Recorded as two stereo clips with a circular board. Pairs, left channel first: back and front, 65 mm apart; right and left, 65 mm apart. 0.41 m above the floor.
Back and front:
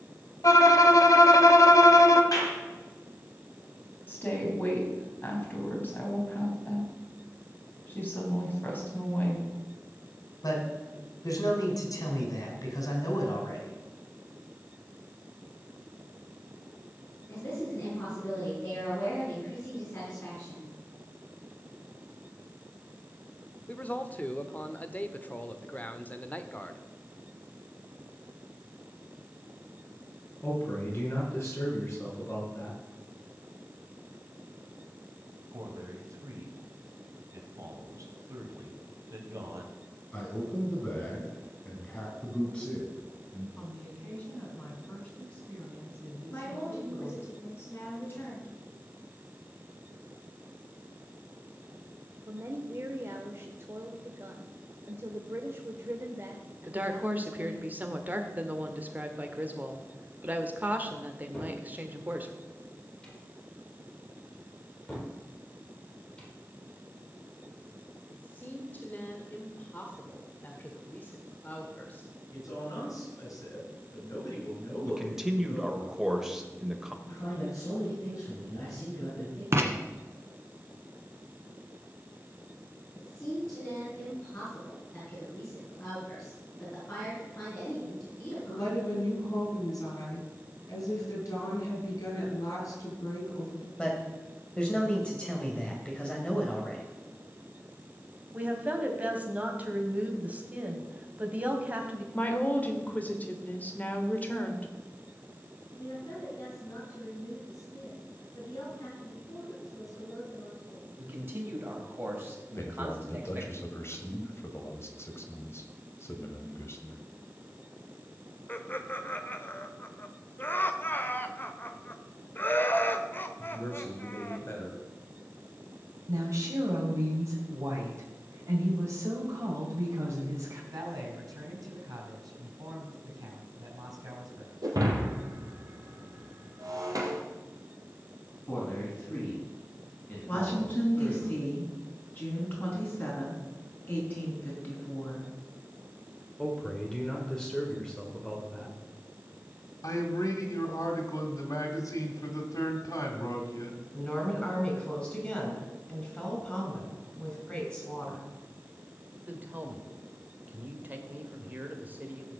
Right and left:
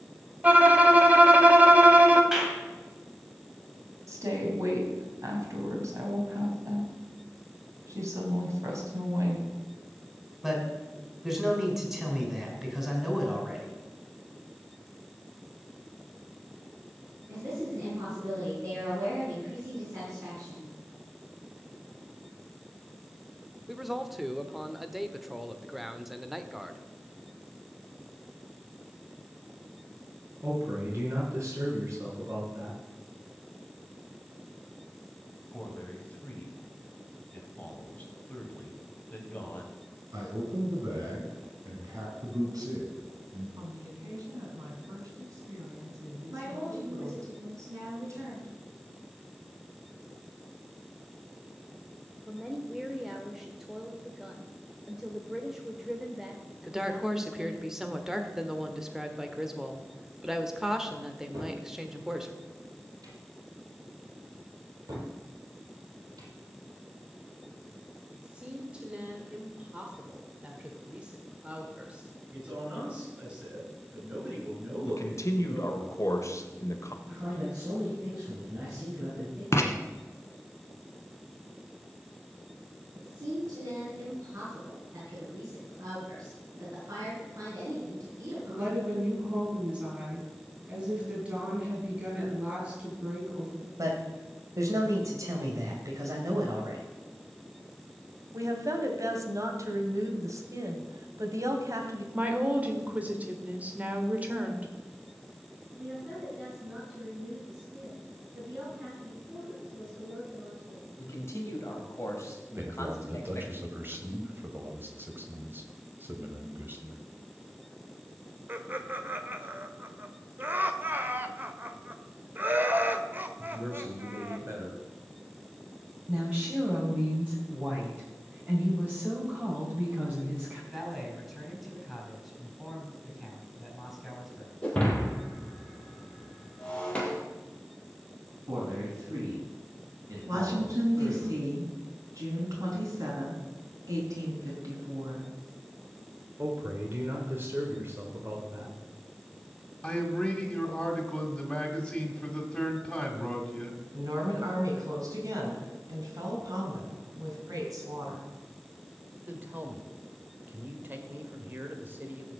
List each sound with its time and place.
0.4 s a violin: 155° left, 1.2 m
2.3 s a clap: 165° left, 4 m
4.1 s a woman speaking: 120° left, 3.5 m
10.4 s a man speaking: 175° left, 3 m
17.3 s a woman speaking: 130° left, 7 m
23.7 s a man speaking: 175° left, 0.8 m
30.4 s a man speaking: 135° left, 5.5 m
35.5 s a man speaking: 25° right, 2.5 m
40.1 s a man speaking: 110° left, 5 m
43.6 s a woman speaking: 115° left, 5.5 m
46.3 s a woman speaking: 125° left, 4.5 m
52.3 s a woman speaking: 5° left, 1.1 m
56.7 s a woman speaking: 15° left, 1.3 m
61.3 s a cupboard door: 105° left, 4 m
68.1 s a woman speaking: 145° left, 1.5 m
72.3 s a man speaking: 155° left, 6.5 m
74.8 s a man speaking: 85° right, 1.6 m
77.0 s a man speaking: 155° left, 6.5 m
79.5 s writing: 45° right, 1.7 m
83.0 s a woman speaking: 135° left, 5 m
88.5 s a woman speaking: 155° left, 7 m
93.8 s a man speaking: 110° left, 1.8 m
98.3 s a woman speaking: 65° left, 2 m
102.1 s a woman speaking: 135° left, 1.6 m
105.8 s a woman speaking: 150° left, 5.5 m
111.0 s a man speaking: 55° right, 3 m
112.5 s a man speaking: 140° left, 1.9 m
118.5 s laughter: 135° left, 1.1 m
123.4 s a man speaking: 135° left, 2.5 m
126.1 s a woman speaking: 20° left, 2.5 m
130.7 s a man speaking: straight ahead, 5 m
134.6 s breaking glass: 20° right, 2.5 m
138.5 s a man speaking: 120° left, 4.5 m
140.3 s a woman speaking: 120° left, 5 m
146.4 s a man speaking: 105° left, 1.7 m
149.8 s a man speaking: 170° right, 2 m
153.9 s a woman speaking: 105° left, 4.5 m
159.3 s a man speaking: 45° left, 1.7 m